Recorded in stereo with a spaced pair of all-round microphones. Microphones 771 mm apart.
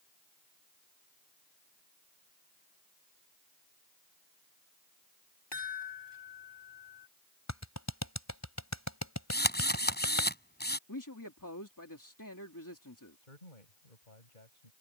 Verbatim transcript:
We shall be opposed by the standard resistances. Certainly, replied Jackson.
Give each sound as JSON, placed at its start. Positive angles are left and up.
{"t": 5.5, "sound": "a chime", "side_deg": 30}
{"t": 7.5, "sound": "a clap", "side_deg": 20}
{"t": 9.3, "sound": "a drill", "side_deg": 10}
{"t": 10.9, "sound": "a man speaking", "side_deg": 25}
{"t": 13.2, "sound": "a man speaking", "side_deg": 80}